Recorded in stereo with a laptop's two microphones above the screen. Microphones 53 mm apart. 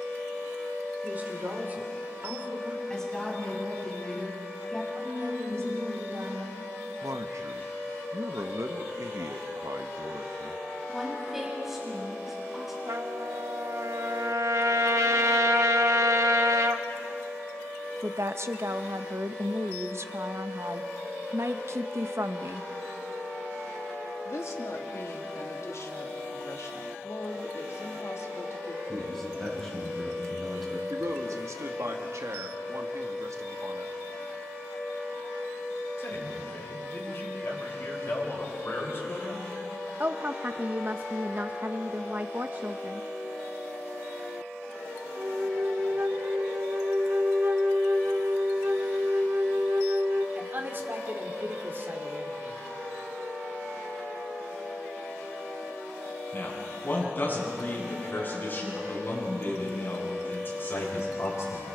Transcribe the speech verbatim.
Lucy Dawson, Africa as God made cultivator, kept unloading his little down. Marjorie, you're a little idiot, cried Dorothy. One fatal swing is cost her. With that Sir Galahad heard in the leaves cry on high, Night keep thee from me. This not being an addition of the progression of glory, it is impossible to give. It was an action group of the military. He rose and stood by her chair, one hand resting upon it. Say, didn't you ever hear tell of a prairie schooner? Oh, how happy you must be in not having either wife or children. An unexpected and beautiful sight awaited him. Now, one doesn't read the Paris edition of the London Daily Mail with its exciting Oxford.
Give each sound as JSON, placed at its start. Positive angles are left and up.
{"t": 1.0, "sound": "a woman speaking", "side_deg": -35, "distance_m": 4.0}
{"t": 2.9, "sound": "a woman speaking", "side_deg": 10, "distance_m": 7.0}
{"t": 4.9, "sound": "a woman speaking", "side_deg": -60, "distance_m": 9.0}
{"t": 7.0, "sound": "a man speaking", "side_deg": -75, "distance_m": 1.1}
{"t": 10.9, "sound": "a woman speaking", "side_deg": -5, "distance_m": 6.0}
{"t": 12.9, "sound": "a trumpet", "side_deg": -75, "distance_m": 1.1}
{"t": 18.0, "sound": "a woman speaking", "side_deg": -55, "distance_m": 0.9}
{"t": 24.2, "sound": "a woman speaking", "side_deg": 65, "distance_m": 2.5}
{"t": 28.9, "sound": "a man speaking", "side_deg": 5, "distance_m": 8.0}
{"t": 30.9, "sound": "a man speaking", "side_deg": -75, "distance_m": 2.0}
{"t": 36.0, "sound": "a man speaking", "side_deg": 55, "distance_m": 4.5}
{"t": 40.0, "sound": "a woman speaking", "side_deg": -40, "distance_m": 0.8}
{"t": 45.1, "sound": "a flute", "side_deg": -45, "distance_m": 1.8}
{"t": 50.4, "sound": "a man speaking", "side_deg": -40, "distance_m": 3.0}
{"t": 56.3, "sound": "a man speaking", "side_deg": 40, "distance_m": 10.0}
{"t": 60.7, "sound": "a man speaking", "side_deg": 70, "distance_m": 4.5}